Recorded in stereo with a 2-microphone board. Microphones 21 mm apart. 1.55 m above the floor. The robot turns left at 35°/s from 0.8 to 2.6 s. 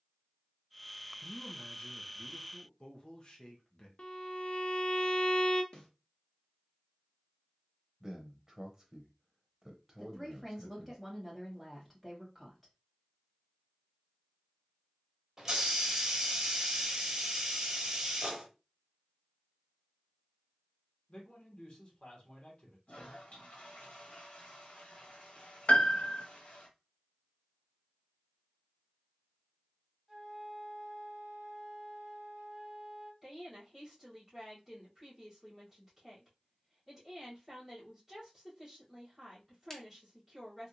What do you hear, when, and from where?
1.2 s a man speaking: 90° left, 0.8 m; by 3.9 s 40° left, 0.8 m
4.0 s a violin: 45° left (ahead or behind), 0.6 m
5.7 s a snare drum: 40° left (ahead or behind), 1.3 m
8.0 s a man speaking: 15° right (ahead or behind), 0.6 m
10.0 s a woman speaking: 5° left (ahead or behind), 2.5 m
15.4 s a hiss: 25° right (ahead or behind), 1.4 m
21.1 s a man speaking: 45° left (ahead or behind), 1.6 m
22.9 s a toilet flushing: 70° left (ahead or behind), 1.3 m
25.7 s a piano: 80° left, 0.5 m
30.1 s a flute: 15° right (ahead or behind), 1.7 m
33.2 s a woman speaking: 5° left (ahead or behind), 1.6 m
39.7 s a crack: 15° left (ahead or behind), 1.0 m